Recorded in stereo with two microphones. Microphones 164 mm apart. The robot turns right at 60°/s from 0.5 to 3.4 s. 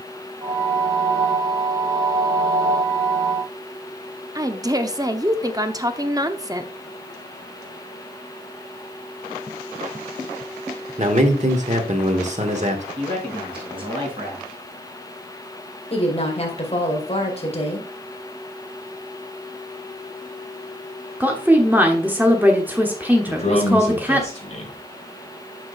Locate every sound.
4.3 s a woman speaking: 20° right (ahead or behind), 0.7 m
11.0 s a man speaking: 45° right (ahead or behind), 1.5 m
12.9 s a man speaking: 30° right (ahead or behind), 4.5 m
15.9 s a woman speaking: 40° left (ahead or behind), 2 m
21.2 s a woman speaking: 10° right (ahead or behind), 1.2 m
23.3 s a man speaking: 40° left (ahead or behind), 3 m